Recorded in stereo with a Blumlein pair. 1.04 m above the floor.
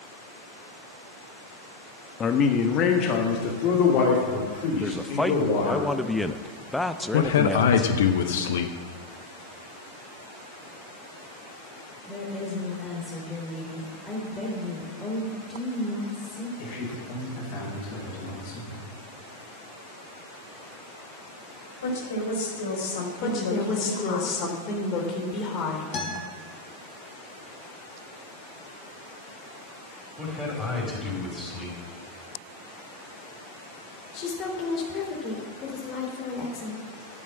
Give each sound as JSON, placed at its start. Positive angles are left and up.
{"t": 2.2, "sound": "a man speaking", "azimuth_deg": 25, "distance_m": 1.1}
{"t": 4.8, "sound": "a man speaking", "azimuth_deg": 5, "distance_m": 0.7}
{"t": 7.1, "sound": "a man speaking", "azimuth_deg": 60, "distance_m": 0.8}
{"t": 12.1, "sound": "a woman speaking", "azimuth_deg": 5, "distance_m": 3.0}
{"t": 16.6, "sound": "a man speaking", "azimuth_deg": 45, "distance_m": 5.5}
{"t": 21.8, "sound": "a woman speaking", "azimuth_deg": 65, "distance_m": 4.0}
{"t": 23.2, "sound": "a woman speaking", "azimuth_deg": 30, "distance_m": 3.5}
{"t": 25.9, "sound": "a guitar", "azimuth_deg": 30, "distance_m": 4.5}
{"t": 30.2, "sound": "a man speaking", "azimuth_deg": -5, "distance_m": 5.0}
{"t": 34.1, "sound": "a woman speaking", "azimuth_deg": 35, "distance_m": 3.5}